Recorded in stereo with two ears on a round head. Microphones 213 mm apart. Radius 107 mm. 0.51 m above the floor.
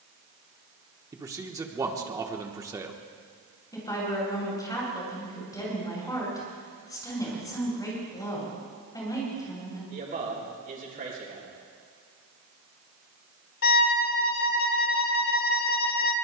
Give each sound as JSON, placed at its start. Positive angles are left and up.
{"t": 1.1, "sound": "a man speaking", "side_deg": -15, "distance_m": 1.3}
{"t": 3.7, "sound": "a woman speaking", "side_deg": 15, "distance_m": 7.5}
{"t": 9.9, "sound": "a man speaking", "side_deg": -35, "distance_m": 4.5}
{"t": 13.6, "sound": "a violin", "side_deg": 55, "distance_m": 2.0}